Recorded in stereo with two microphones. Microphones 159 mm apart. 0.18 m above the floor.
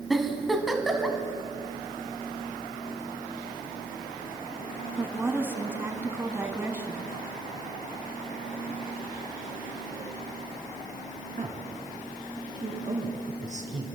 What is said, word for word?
But what a syntactical digression. Oh, oh,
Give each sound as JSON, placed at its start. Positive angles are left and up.
{"t": 0.1, "sound": "a giggle", "side_deg": 0, "distance_m": 1.3}
{"t": 5.0, "sound": "a woman speaking", "side_deg": -15, "distance_m": 1.2}
{"t": 11.3, "sound": "a man speaking", "side_deg": -55, "distance_m": 2.5}